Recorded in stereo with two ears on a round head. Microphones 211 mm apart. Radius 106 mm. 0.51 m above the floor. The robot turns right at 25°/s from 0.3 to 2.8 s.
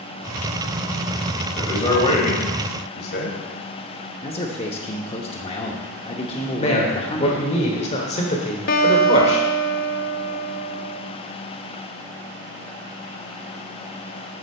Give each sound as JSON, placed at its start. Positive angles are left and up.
{"t": 1.6, "sound": "a man speaking", "azimuth_deg": 15, "distance_m": 2.0}
{"t": 4.2, "sound": "a man speaking", "side_deg": 25, "distance_m": 0.8}
{"t": 6.6, "sound": "a man speaking", "side_deg": 25, "distance_m": 1.4}
{"t": 8.7, "sound": "a guitar", "side_deg": 40, "distance_m": 0.8}